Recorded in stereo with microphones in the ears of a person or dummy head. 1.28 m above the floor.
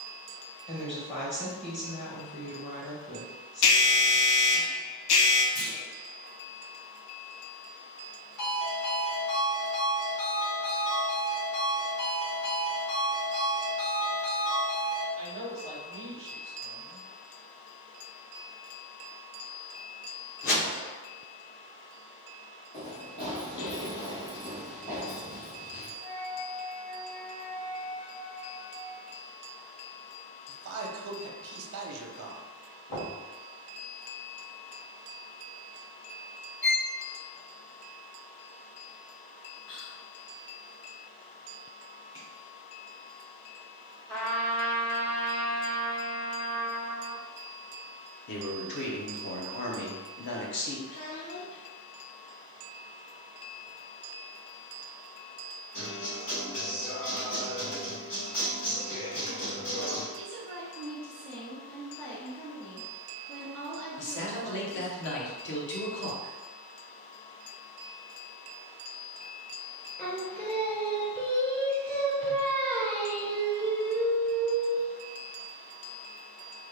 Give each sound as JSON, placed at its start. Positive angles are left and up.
{"t": 0.7, "sound": "a woman speaking", "side_deg": 30, "distance_m": 1.2}
{"t": 3.6, "sound": "an alarm", "side_deg": 65, "distance_m": 0.7}
{"t": 5.5, "sound": "a clunk", "side_deg": 50, "distance_m": 1.8}
{"t": 8.4, "sound": "a ringtone", "side_deg": 65, "distance_m": 1.8}
{"t": 15.2, "sound": "a man speaking", "side_deg": 75, "distance_m": 2.0}
{"t": 20.4, "sound": "a whoosh", "side_deg": 50, "distance_m": 1.0}
{"t": 22.7, "sound": "running footsteps", "side_deg": 40, "distance_m": 1.6}
{"t": 26.0, "sound": "a flute", "side_deg": 45, "distance_m": 1.2}
{"t": 30.5, "sound": "a man speaking", "side_deg": -75, "distance_m": 0.7}
{"t": 32.9, "sound": "knocking", "side_deg": 60, "distance_m": 1.9}
{"t": 36.6, "sound": "a violin", "side_deg": 5, "distance_m": 0.5}
{"t": 39.7, "sound": "whispering", "side_deg": 55, "distance_m": 0.8}
{"t": 42.1, "sound": "tapping", "side_deg": 15, "distance_m": 1.0}
{"t": 44.1, "sound": "a trumpet", "side_deg": 10, "distance_m": 1.0}
{"t": 48.3, "sound": "a man speaking", "side_deg": 55, "distance_m": 0.7}
{"t": 50.9, "sound": "a child speaking", "side_deg": 45, "distance_m": 0.5}
{"t": 55.7, "sound": "a guitar", "side_deg": 55, "distance_m": 1.5}
{"t": 60.2, "sound": "a woman speaking", "side_deg": 10, "distance_m": 1.3}
{"t": 64.0, "sound": "a man speaking", "side_deg": 55, "distance_m": 1.0}
{"t": 70.0, "sound": "singing", "side_deg": 5, "distance_m": 0.5}